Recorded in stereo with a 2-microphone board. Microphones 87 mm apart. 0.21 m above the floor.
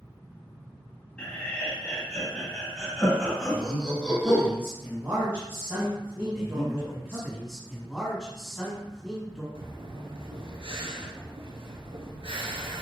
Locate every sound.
1.2 s laughter: 15° left (ahead or behind), 1.6 m; by 4.5 s 10° right (ahead or behind), 1.6 m
3.5 s a man speaking: 25° right (ahead or behind), 1.4 m
6.3 s a man speaking: centre (ahead or behind), 1.9 m
9.6 s breathing: 80° right, 0.6 m